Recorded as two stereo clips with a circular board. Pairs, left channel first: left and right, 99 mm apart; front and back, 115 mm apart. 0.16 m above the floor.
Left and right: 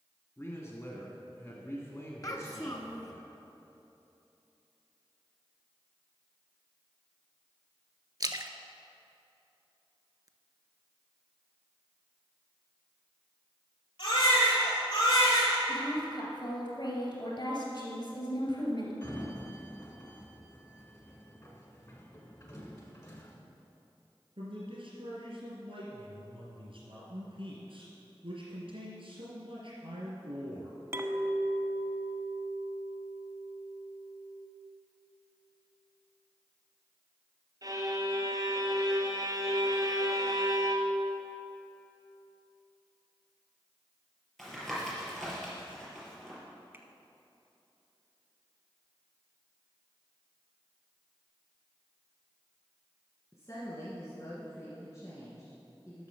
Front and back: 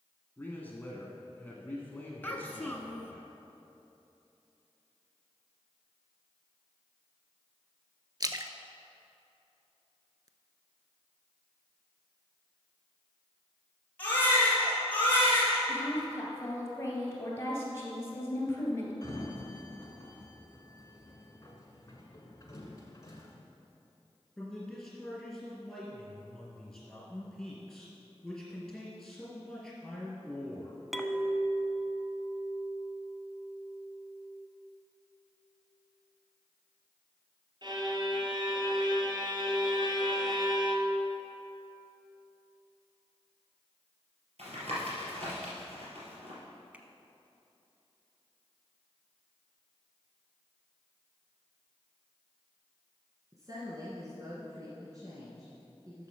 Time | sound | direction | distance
0.4 | a man speaking | 60° left | 1.2 m
2.2 | a child speaking | 65° left | 0.9 m
8.2 | a splash | 130° right | 0.5 m
14.0 | a baby crying | 70° left | 3 m
15.7 | a woman speaking | 65° left | 2.5 m
19.0 | a sliding door | 45° left | 1.5 m
24.4 | a man speaking | 90° right | 3 m
30.9 | a clink | 95° right | 0.6 m
37.6 | a violin | 135° right | 1.1 m
44.4 | tapping | 175° left | 3 m
46.7 | a finger snap | 120° right | 0.9 m
53.3 | a woman speaking | 135° left | 1.8 m